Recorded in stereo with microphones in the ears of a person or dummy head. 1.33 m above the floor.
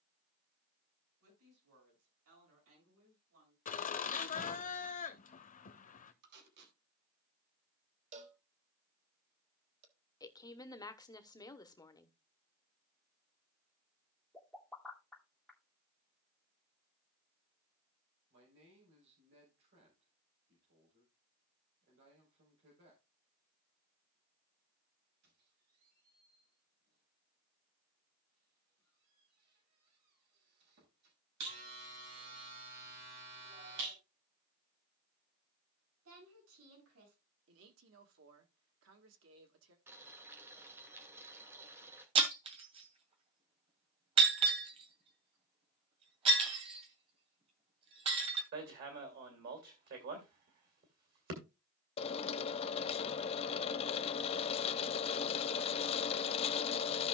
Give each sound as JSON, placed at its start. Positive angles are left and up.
{"t": 1.2, "sound": "a woman speaking", "side_deg": -85, "distance_m": 6.5}
{"t": 3.6, "sound": "laughter", "side_deg": 45, "distance_m": 1.0}
{"t": 6.2, "sound": "tape being pulled", "side_deg": -65, "distance_m": 3.0}
{"t": 8.1, "sound": "a cowbell", "side_deg": -40, "distance_m": 1.2}
{"t": 10.2, "sound": "a woman speaking", "side_deg": 20, "distance_m": 0.9}
{"t": 14.3, "sound": "a pop", "side_deg": 0, "distance_m": 2.5}
{"t": 18.3, "sound": "a man speaking", "side_deg": -65, "distance_m": 4.0}
{"t": 25.2, "sound": "a squeak", "side_deg": -65, "distance_m": 6.0}
{"t": 31.4, "sound": "a buzzer", "side_deg": -75, "distance_m": 6.0}
{"t": 36.0, "sound": "a woman speaking", "side_deg": -90, "distance_m": 7.0}
{"t": 37.5, "sound": "a man speaking", "side_deg": -65, "distance_m": 1.7}
{"t": 39.9, "sound": "boiling", "side_deg": -15, "distance_m": 2.0}
{"t": 42.1, "sound": "breaking glass", "side_deg": -35, "distance_m": 1.8}
{"t": 48.5, "sound": "hammering", "side_deg": -45, "distance_m": 1.8}
{"t": 52.0, "sound": "a drill", "side_deg": 30, "distance_m": 0.6}